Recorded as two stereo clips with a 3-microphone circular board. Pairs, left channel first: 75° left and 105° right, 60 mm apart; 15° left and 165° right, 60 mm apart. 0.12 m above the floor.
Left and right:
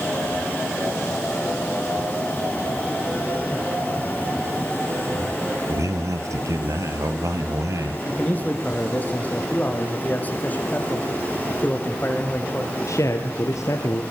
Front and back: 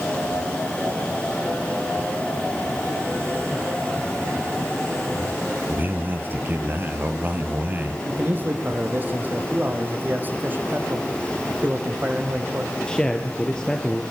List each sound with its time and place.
5.7 s a man speaking: 110° right, 3 m
8.1 s a man speaking: 140° left, 5 m
12.9 s a man speaking: 90° left, 2.5 m